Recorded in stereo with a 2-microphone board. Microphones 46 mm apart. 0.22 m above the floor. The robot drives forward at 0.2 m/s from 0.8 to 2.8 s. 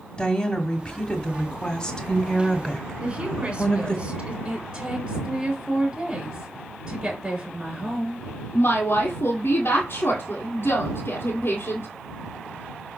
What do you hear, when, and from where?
0.2 s a woman speaking: 15° left (ahead or behind), 1.3 m
3.0 s a woman speaking: 25° right (ahead or behind), 2 m
4.5 s a woman speaking: 15° right (ahead or behind), 3 m
8.5 s a woman speaking: 50° left (ahead or behind), 2.5 m